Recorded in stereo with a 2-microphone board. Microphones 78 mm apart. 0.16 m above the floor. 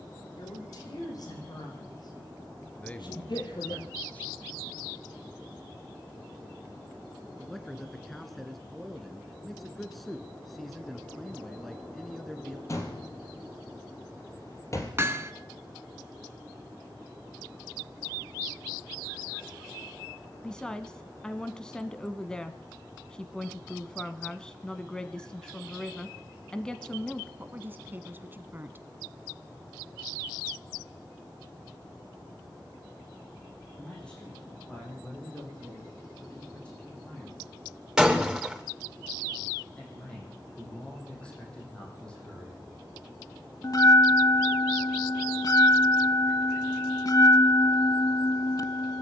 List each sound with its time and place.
0.3 s a woman speaking: 45° left (ahead or behind), 8.5 m; by 3.8 s 65° left (ahead or behind), 4.5 m
2.8 s a man speaking: 15° left (ahead or behind), 2.5 m
7.4 s a man speaking: centre (ahead or behind), 1.6 m
12.7 s a door slam: 35° left (ahead or behind), 3 m
15.0 s hammering: 30° right (ahead or behind), 1.0 m
20.4 s a woman speaking: 10° left (ahead or behind), 1.1 m
27.4 s a woman speaking: 25° right (ahead or behind), 1.1 m
33.8 s a man speaking: 10° left (ahead or behind), 10 m
38.0 s breaking glass: 10° right (ahead or behind), 4 m
39.8 s a man speaking: 10° left (ahead or behind), 8 m
43.6 s a bell: 45° left (ahead or behind), 0.6 m